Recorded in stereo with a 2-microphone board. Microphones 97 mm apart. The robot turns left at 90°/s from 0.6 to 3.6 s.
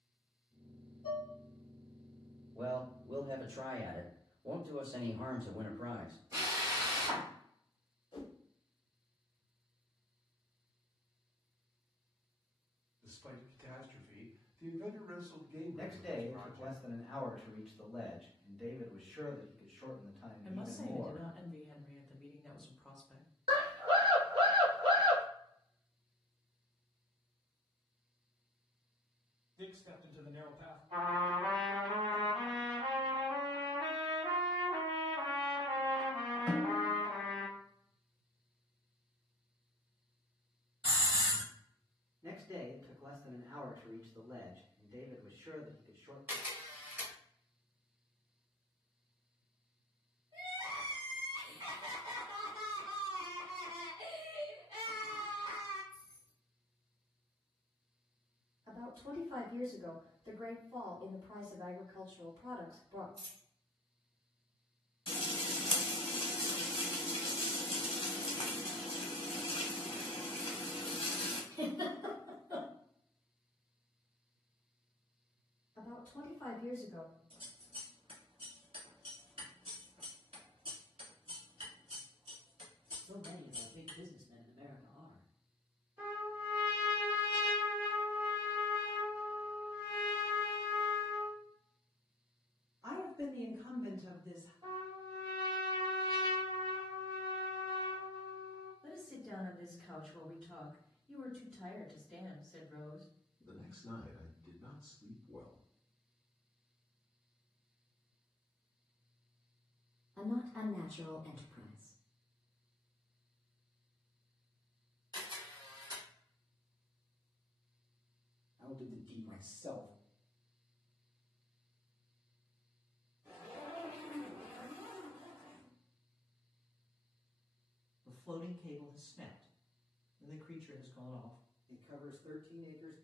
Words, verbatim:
Well, we'll have a try at it. Won't do us any harm to win a prize. Despite a catastrophe, the inventor wrestled game. Next day, it took less than an hour to reach the ledge, and David was sure that he could shorten the time. I must say, I did not envy Henry at the meeting that was in Prospect. Dick stepped into the narrow path. Next day, it took less than an hour to reach the ledge, and David was sure that he could shorten. About twenty-five years ago, the great fall in the price of agricultural products brought... About twenty-five years ago... So many of the big businessmen in America are. Been the incumbent of this. Let us sit down on this couch while we talk. You are too tired to stand, said Rose. The next night I did not sleep well. A not unnatural enterprise. I'll do the deed myself. The floating cable has snapped, and the creature has gone off. It covers thirteen acres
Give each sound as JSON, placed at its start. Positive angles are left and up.
{"t": 1.0, "sound": "dishes clattering", "side_deg": 55, "distance_m": 1.9}
{"t": 2.5, "sound": "a man speaking", "azimuth_deg": -5, "distance_m": 1.8}
{"t": 6.3, "sound": "a drill", "side_deg": -45, "distance_m": 1.6}
{"t": 8.1, "sound": "a whoosh", "side_deg": 55, "distance_m": 0.5}
{"t": 13.0, "sound": "a man speaking", "side_deg": -30, "distance_m": 1.1}
{"t": 15.8, "sound": "a man speaking", "side_deg": -5, "distance_m": 0.9}
{"t": 20.4, "sound": "a woman speaking", "side_deg": 5, "distance_m": 0.6}
{"t": 23.5, "sound": "a scream", "side_deg": -60, "distance_m": 1.1}
{"t": 29.6, "sound": "a man speaking", "side_deg": -45, "distance_m": 1.8}
{"t": 30.9, "sound": "a trumpet", "side_deg": -75, "distance_m": 1.9}
{"t": 36.5, "sound": "a snare drum", "side_deg": 20, "distance_m": 0.7}
{"t": 40.8, "sound": "a hiss", "side_deg": -60, "distance_m": 1.6}
{"t": 42.2, "sound": "a man speaking", "side_deg": -35, "distance_m": 1.7}
{"t": 46.3, "sound": "a camera shutter", "side_deg": -20, "distance_m": 0.8}
{"t": 50.3, "sound": "crying", "side_deg": -75, "distance_m": 1.2}
{"t": 55.9, "sound": "keys jangling", "side_deg": 50, "distance_m": 0.6}
{"t": 58.7, "sound": "a woman speaking", "side_deg": -40, "distance_m": 1.7}
{"t": 63.2, "sound": "a dropped coin", "side_deg": -60, "distance_m": 0.9}
{"t": 65.1, "sound": "frying", "side_deg": 65, "distance_m": 0.8}
{"t": 71.5, "sound": "a giggle", "side_deg": -40, "distance_m": 1.2}
{"t": 75.8, "sound": "a woman speaking", "side_deg": 25, "distance_m": 1.1}
{"t": 77.3, "sound": "scissors", "side_deg": -70, "distance_m": 1.4}
{"t": 83.0, "sound": "a man speaking", "side_deg": -60, "distance_m": 1.7}
{"t": 86.0, "sound": "a trumpet", "side_deg": -20, "distance_m": 0.7}
{"t": 92.8, "sound": "a woman speaking", "side_deg": -35, "distance_m": 1.1}
{"t": 94.6, "sound": "a trumpet", "side_deg": -65, "distance_m": 1.3}
{"t": 98.8, "sound": "a woman speaking", "side_deg": -5, "distance_m": 1.0}
{"t": 103.4, "sound": "a man speaking", "side_deg": -25, "distance_m": 1.2}
{"t": 110.2, "sound": "a woman speaking", "side_deg": 15, "distance_m": 1.1}
{"t": 115.1, "sound": "a camera shutter", "side_deg": -50, "distance_m": 1.4}
{"t": 118.6, "sound": "a man speaking", "side_deg": -60, "distance_m": 1.5}
{"t": 123.2, "sound": "a zipper", "side_deg": -20, "distance_m": 1.0}
{"t": 128.1, "sound": "a man speaking", "side_deg": 0, "distance_m": 1.3}
{"t": 131.7, "sound": "a man speaking", "side_deg": -65, "distance_m": 1.9}